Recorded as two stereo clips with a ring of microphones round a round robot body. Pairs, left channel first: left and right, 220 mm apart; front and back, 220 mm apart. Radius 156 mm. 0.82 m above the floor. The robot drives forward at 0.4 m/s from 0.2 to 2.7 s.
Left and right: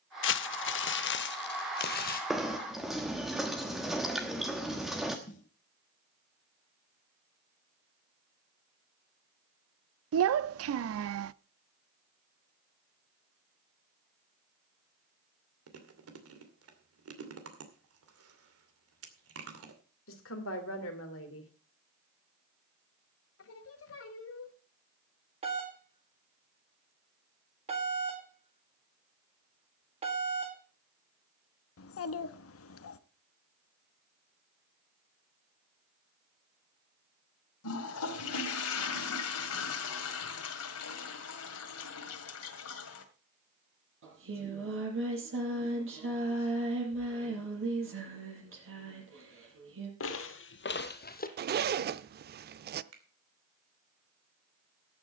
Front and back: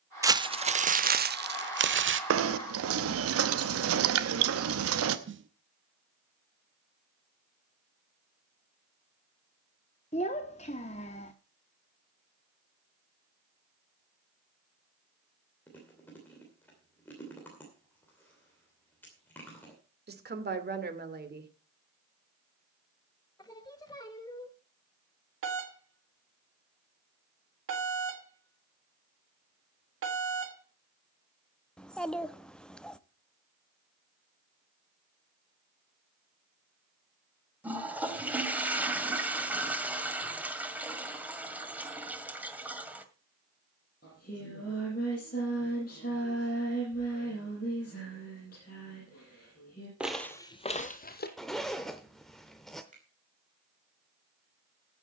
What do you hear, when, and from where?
0.2 s crumpling: 105° left, 0.6 m; by 2.2 s 150° left, 1.1 m
2.3 s knocking: straight behind, 0.8 m
5.3 s a snare drum: 150° left, 0.8 m
10.1 s a child speaking: 70° right, 0.6 m
15.7 s chewing: 85° right, 2.5 m
20.1 s a woman speaking: 135° left, 2.5 m
23.4 s singing: 75° left, 1.9 m
25.4 s a doorbell: 155° right, 1.6 m
31.8 s a child speaking: 85° left, 0.9 m
37.6 s a toilet flushing: 95° left, 1.8 m
44.0 s singing: 65° right, 7.5 m
50.0 s footsteps: 95° left, 1.6 m; by 51.3 s 40° left, 2 m
51.4 s a zipper: 90° right, 0.5 m
52.9 s a finger snap: 115° right, 2.5 m